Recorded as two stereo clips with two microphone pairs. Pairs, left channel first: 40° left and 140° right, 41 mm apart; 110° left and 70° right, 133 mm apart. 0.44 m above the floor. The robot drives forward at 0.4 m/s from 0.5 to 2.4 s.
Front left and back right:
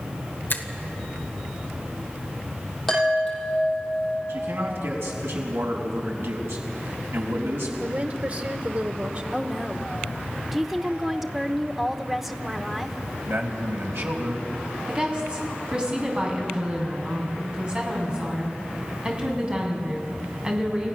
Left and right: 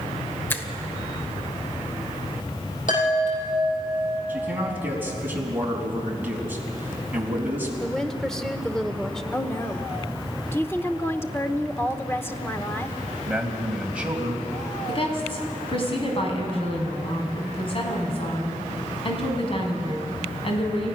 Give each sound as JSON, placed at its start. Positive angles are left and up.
{"t": 0.5, "sound": "a finger snap", "azimuth_deg": 35, "distance_m": 1.0}
{"t": 2.9, "sound": "a chime", "azimuth_deg": 125, "distance_m": 6.0}
{"t": 4.3, "sound": "a man speaking", "azimuth_deg": -145, "distance_m": 4.0}
{"t": 7.8, "sound": "a woman speaking", "azimuth_deg": -165, "distance_m": 1.2}
{"t": 9.3, "sound": "a woman speaking", "azimuth_deg": 140, "distance_m": 0.8}
{"t": 13.2, "sound": "a man speaking", "azimuth_deg": -150, "distance_m": 3.0}
{"t": 14.9, "sound": "a woman speaking", "azimuth_deg": 155, "distance_m": 4.0}